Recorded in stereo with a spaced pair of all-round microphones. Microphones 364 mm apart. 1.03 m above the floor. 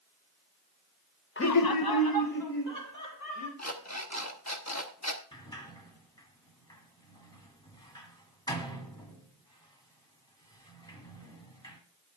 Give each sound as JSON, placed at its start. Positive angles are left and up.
{"t": 1.4, "sound": "laughter", "side_deg": 35, "distance_m": 0.5}
{"t": 3.6, "sound": "an alarm clock", "side_deg": 45, "distance_m": 1.2}
{"t": 5.3, "sound": "a sliding door", "side_deg": 10, "distance_m": 1.5}